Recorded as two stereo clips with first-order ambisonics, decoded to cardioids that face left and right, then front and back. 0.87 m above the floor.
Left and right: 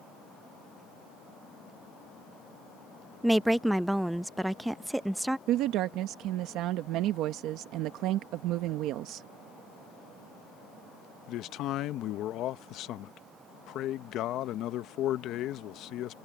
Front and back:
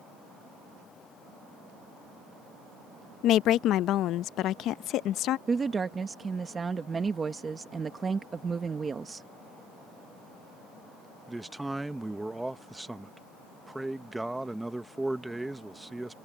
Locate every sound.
3.2 s a woman speaking: 5° right
5.5 s a woman speaking: 110° right
11.3 s a man speaking: 100° left